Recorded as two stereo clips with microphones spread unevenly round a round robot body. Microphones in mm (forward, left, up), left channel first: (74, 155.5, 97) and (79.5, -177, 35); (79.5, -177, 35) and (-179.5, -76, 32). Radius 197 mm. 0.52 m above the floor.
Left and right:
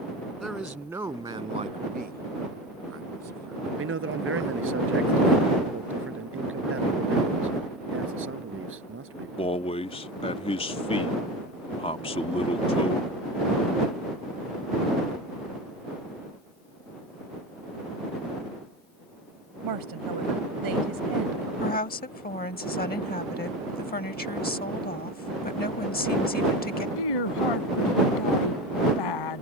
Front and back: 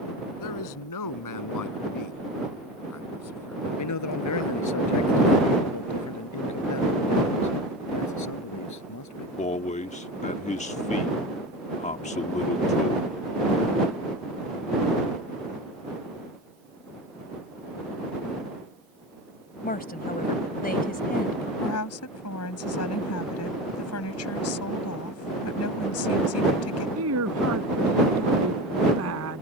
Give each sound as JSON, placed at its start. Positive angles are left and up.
{"t": 0.4, "sound": "a man speaking", "azimuth_deg": 0}
{"t": 3.8, "sound": "a man speaking", "azimuth_deg": -35}
{"t": 9.4, "sound": "a man speaking", "azimuth_deg": 15}
{"t": 19.6, "sound": "a woman speaking", "azimuth_deg": -80}
{"t": 21.6, "sound": "a woman speaking", "azimuth_deg": 25}
{"t": 27.0, "sound": "a woman speaking", "azimuth_deg": 105}